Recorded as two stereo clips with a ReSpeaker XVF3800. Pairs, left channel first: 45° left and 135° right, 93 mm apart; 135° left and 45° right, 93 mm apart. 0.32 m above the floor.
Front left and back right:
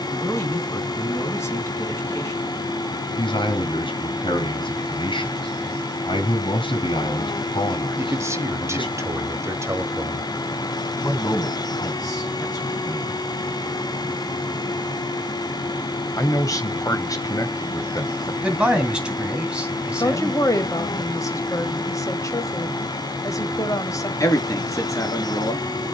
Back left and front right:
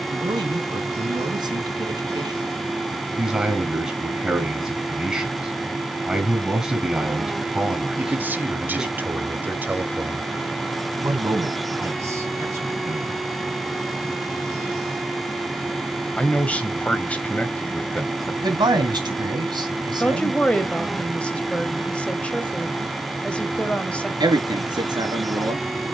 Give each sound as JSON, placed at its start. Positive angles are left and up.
{"t": 0.1, "sound": "a man speaking", "azimuth_deg": -15, "distance_m": 3.0}
{"t": 3.2, "sound": "a man speaking", "azimuth_deg": 35, "distance_m": 3.0}
{"t": 8.0, "sound": "a man speaking", "azimuth_deg": -100, "distance_m": 1.3}
{"t": 11.0, "sound": "a man speaking", "azimuth_deg": 5, "distance_m": 2.5}
{"t": 16.2, "sound": "a man speaking", "azimuth_deg": 65, "distance_m": 1.7}
{"t": 18.4, "sound": "a man speaking", "azimuth_deg": -60, "distance_m": 3.0}
{"t": 20.0, "sound": "a woman speaking", "azimuth_deg": 65, "distance_m": 1.7}
{"t": 24.2, "sound": "a man speaking", "azimuth_deg": -10, "distance_m": 4.5}